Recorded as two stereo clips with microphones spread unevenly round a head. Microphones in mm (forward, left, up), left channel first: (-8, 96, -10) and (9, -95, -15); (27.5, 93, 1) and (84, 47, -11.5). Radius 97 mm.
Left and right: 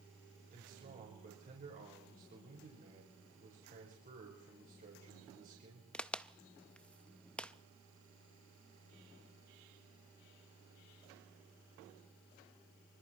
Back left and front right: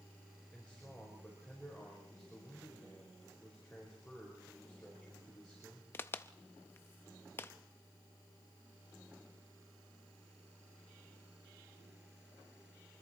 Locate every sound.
0.5 s a man speaking: 135° right, 4.5 m
5.9 s a crack: 175° left, 0.5 m